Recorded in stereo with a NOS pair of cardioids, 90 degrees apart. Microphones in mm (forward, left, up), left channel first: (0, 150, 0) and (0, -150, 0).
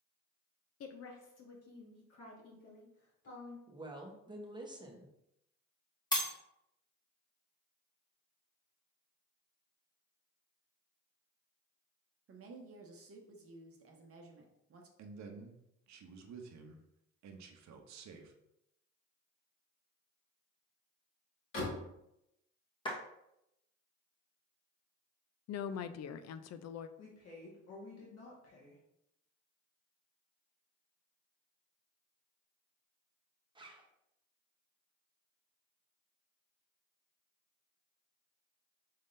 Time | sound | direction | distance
0.8 | a woman speaking | 50° left | 0.5 m
3.7 | a woman speaking | 15° right | 1.1 m
6.1 | breaking glass | 15° left | 1.8 m
12.3 | a woman speaking | 50° right | 0.9 m
15.0 | a man speaking | 70° right | 0.8 m
21.5 | a door slam | 45° left | 2.5 m
22.9 | a clap | 15° left | 1.3 m
25.5 | a woman speaking | 60° left | 0.5 m
27.0 | a woman speaking | 55° left | 1.7 m
33.5 | a zipper | 15° right | 0.9 m